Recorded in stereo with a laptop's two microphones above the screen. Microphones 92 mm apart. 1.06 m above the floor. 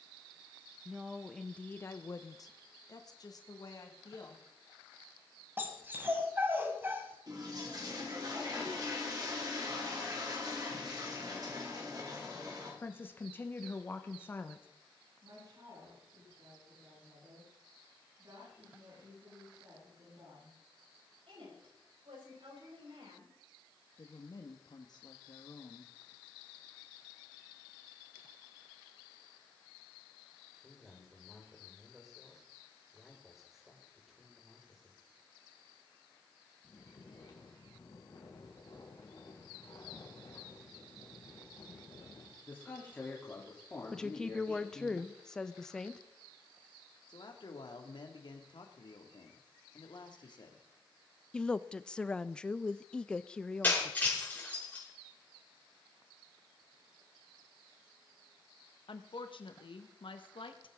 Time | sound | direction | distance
0.8 | a woman speaking | 10° right (ahead or behind) | 0.9 m
5.6 | a dog barking | 20° right (ahead or behind) | 1.5 m
7.3 | a toilet flushing | 45° right (ahead or behind) | 2.5 m
12.8 | a woman speaking | 25° left (ahead or behind) | 1.0 m
15.2 | a woman speaking | 55° right (ahead or behind) | 8 m
21.3 | a woman speaking | 80° right | 5.5 m
24.0 | a woman speaking | 45° left (ahead or behind) | 1.4 m
30.5 | a man speaking | 5° right (ahead or behind) | 5 m
36.6 | snoring | 50° left (ahead or behind) | 3 m
42.5 | a man speaking | 20° left (ahead or behind) | 3 m
43.9 | a woman speaking | 5° left (ahead or behind) | 0.6 m
47.1 | a man speaking | 55° left (ahead or behind) | 2 m
51.3 | a woman speaking | 10° left (ahead or behind) | 0.5 m
53.6 | breaking glass | 20° left (ahead or behind) | 6 m
58.9 | a woman speaking | 65° left (ahead or behind) | 1.2 m